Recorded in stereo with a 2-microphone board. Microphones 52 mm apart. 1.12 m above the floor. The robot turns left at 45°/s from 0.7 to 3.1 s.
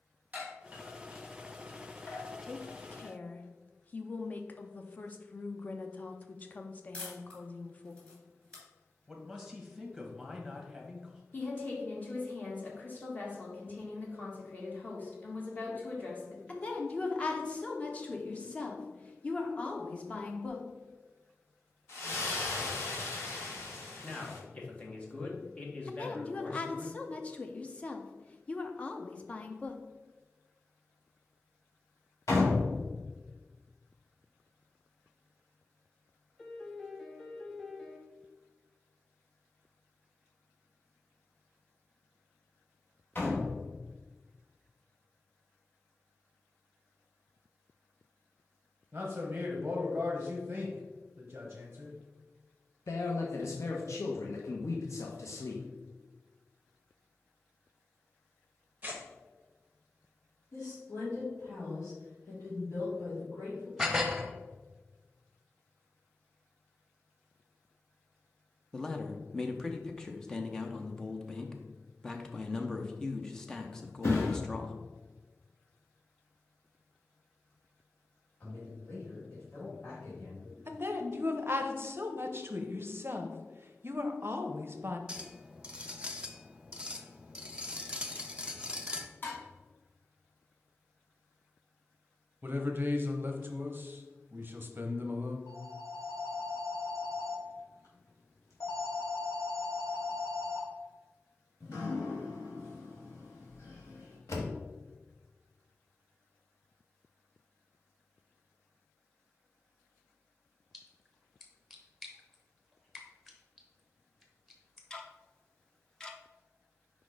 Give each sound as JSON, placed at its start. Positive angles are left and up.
{"t": 0.3, "sound": "a chime", "side_deg": -30, "distance_m": 3.0}
{"t": 2.4, "sound": "a woman speaking", "azimuth_deg": 170, "distance_m": 0.6}
{"t": 6.9, "sound": "a camera shutter", "side_deg": 20, "distance_m": 2.5}
{"t": 9.1, "sound": "a man speaking", "side_deg": 0, "distance_m": 1.4}
{"t": 11.3, "sound": "a woman speaking", "side_deg": 35, "distance_m": 1.7}
{"t": 16.5, "sound": "a woman speaking", "side_deg": 25, "distance_m": 1.0}
{"t": 21.9, "sound": "a splash", "side_deg": 60, "distance_m": 1.6}
{"t": 24.0, "sound": "a man speaking", "side_deg": 20, "distance_m": 1.4}
{"t": 25.9, "sound": "a woman speaking", "side_deg": 25, "distance_m": 0.6}
{"t": 32.3, "sound": "a door slam", "side_deg": 80, "distance_m": 2.5}
{"t": 36.4, "sound": "a piano", "side_deg": 10, "distance_m": 0.8}
{"t": 43.1, "sound": "a door slam", "side_deg": 45, "distance_m": 2.5}
{"t": 48.9, "sound": "a man speaking", "side_deg": -35, "distance_m": 1.0}
{"t": 52.9, "sound": "a man speaking", "side_deg": 70, "distance_m": 0.8}
{"t": 58.8, "sound": "tearing paper", "side_deg": -30, "distance_m": 1.0}
{"t": 60.5, "sound": "a woman speaking", "side_deg": 85, "distance_m": 2.5}
{"t": 63.8, "sound": "dishes clattering", "side_deg": 0, "distance_m": 1.1}
{"t": 68.7, "sound": "a man speaking", "side_deg": 15, "distance_m": 0.6}
{"t": 74.0, "sound": "a thud", "side_deg": 55, "distance_m": 1.8}
{"t": 78.4, "sound": "a man speaking", "side_deg": 30, "distance_m": 2.5}
{"t": 80.7, "sound": "a woman speaking", "side_deg": -45, "distance_m": 0.7}
{"t": 85.1, "sound": "a clink", "side_deg": -25, "distance_m": 0.5}
{"t": 89.2, "sound": "dishes clattering", "side_deg": 35, "distance_m": 1.7}
{"t": 92.4, "sound": "a man speaking", "side_deg": -40, "distance_m": 0.7}
{"t": 95.5, "sound": "a phone ringing", "side_deg": 75, "distance_m": 2.5}
{"t": 101.6, "sound": "dripping", "side_deg": 55, "distance_m": 2.5}
{"t": 104.3, "sound": "a door slam", "side_deg": 70, "distance_m": 1.1}
{"t": 110.7, "sound": "a splash", "side_deg": 5, "distance_m": 1.1}
{"t": 114.9, "sound": "ticking", "side_deg": 15, "distance_m": 0.6}